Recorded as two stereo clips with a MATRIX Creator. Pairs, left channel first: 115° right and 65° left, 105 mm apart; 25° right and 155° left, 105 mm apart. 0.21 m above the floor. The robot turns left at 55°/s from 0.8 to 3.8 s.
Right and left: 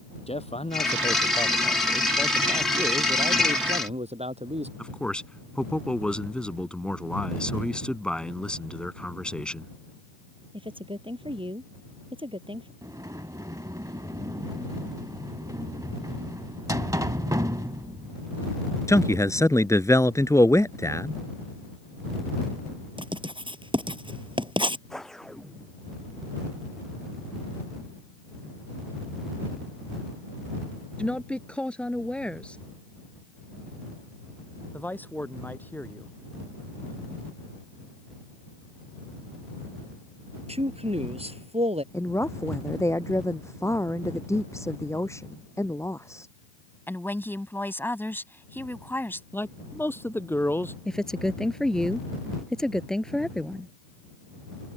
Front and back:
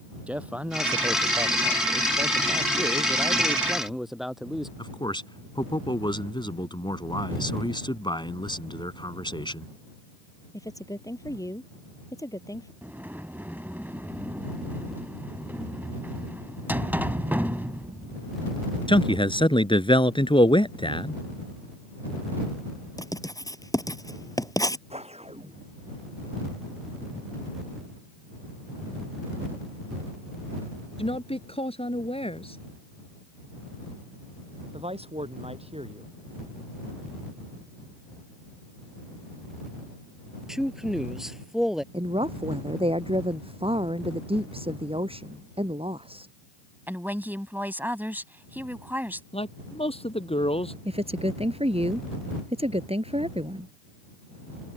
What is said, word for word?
Jeff, I'm not supposed to talk about this, but the fact is that I believe Fleming was about to lose... Of course, Popopo was invisible to mortal eyes, so he stood by and listened to their conversation. If it's a good thing for you, it's a good thing for... Chunky has suddenly developed into a wit, Dad. Do not be caught unawares. The Vice Warden might hear you. Two canoes full. In rough weather, they are driven far into the deeps of the ocean and lost. And when he employs others, he requires... Like most of the girls. If it's a good thing for you, it's a good thing for everyone.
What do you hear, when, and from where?
0.3 s a man speaking: 125° right; by 4.7 s 70° left
4.8 s a man speaking: 35° right
10.5 s a woman speaking: 35° left
12.8 s a sliding door: 100° left
18.9 s a man speaking: 55° right
23.0 s writing: 30° left
24.9 s a whoosh: 165° left
31.0 s a woman speaking: 35° right
34.7 s a man speaking: 175° left
40.5 s a man speaking: 70° left
41.9 s a woman speaking: 175° right
46.9 s a woman speaking: 155° right
49.3 s a man speaking: 45° right
50.9 s a woman speaking: 165° left